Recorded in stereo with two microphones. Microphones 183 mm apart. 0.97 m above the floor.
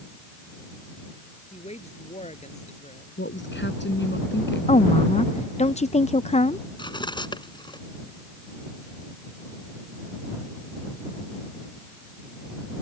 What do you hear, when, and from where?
1.5 s a woman speaking: 35° left (ahead or behind); by 3.1 s 40° left (ahead or behind)
3.2 s a woman speaking: 80° left
4.7 s a woman speaking: 35° left (ahead or behind)
6.8 s cutlery clinking: 25° left (ahead or behind)